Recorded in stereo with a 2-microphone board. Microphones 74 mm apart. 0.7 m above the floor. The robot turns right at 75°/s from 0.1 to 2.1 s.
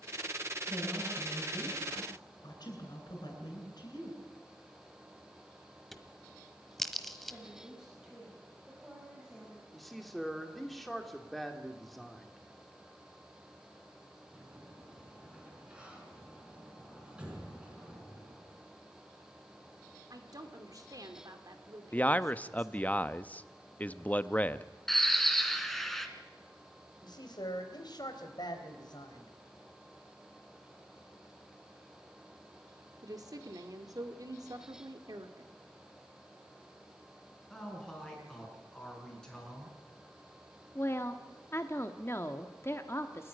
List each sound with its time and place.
0.7 s a woman speaking: 40° right, 9.5 m; by 4.2 s 65° left, 9.5 m
5.9 s a crack: 5° left (ahead or behind), 1.2 m
7.3 s a woman speaking: 5° right (ahead or behind), 5 m
9.7 s a man speaking: centre (ahead or behind), 2.5 m
14.3 s a sliding door: 15° right (ahead or behind), 4 m
20.1 s a woman speaking: 55° right (ahead or behind), 2.5 m
21.9 s a man speaking: 20° left (ahead or behind), 0.6 m
24.9 s a bird: 5° left (ahead or behind), 1.7 m
27.0 s a man speaking: 75° left (ahead or behind), 3 m
33.0 s a woman speaking: 55° right (ahead or behind), 2 m
37.5 s a man speaking: 10° left (ahead or behind), 6.5 m
40.8 s a woman speaking: 35° left (ahead or behind), 1.2 m